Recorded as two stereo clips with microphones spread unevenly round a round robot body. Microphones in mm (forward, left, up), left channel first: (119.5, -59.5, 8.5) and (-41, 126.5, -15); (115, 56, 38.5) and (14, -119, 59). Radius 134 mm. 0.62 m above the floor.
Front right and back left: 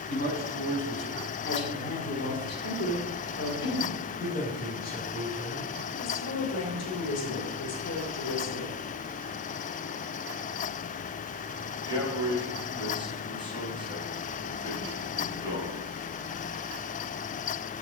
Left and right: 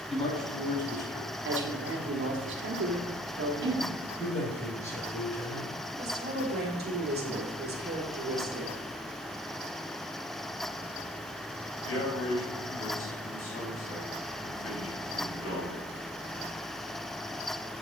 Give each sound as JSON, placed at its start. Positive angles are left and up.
{"t": 0.1, "sound": "a man speaking", "azimuth_deg": 0, "distance_m": 4.5}
{"t": 1.4, "sound": "a man speaking", "azimuth_deg": -100, "distance_m": 2.0}
{"t": 4.2, "sound": "a man speaking", "azimuth_deg": 5, "distance_m": 4.0}
{"t": 6.0, "sound": "a woman speaking", "azimuth_deg": -80, "distance_m": 2.5}
{"t": 11.8, "sound": "a man speaking", "azimuth_deg": 60, "distance_m": 4.5}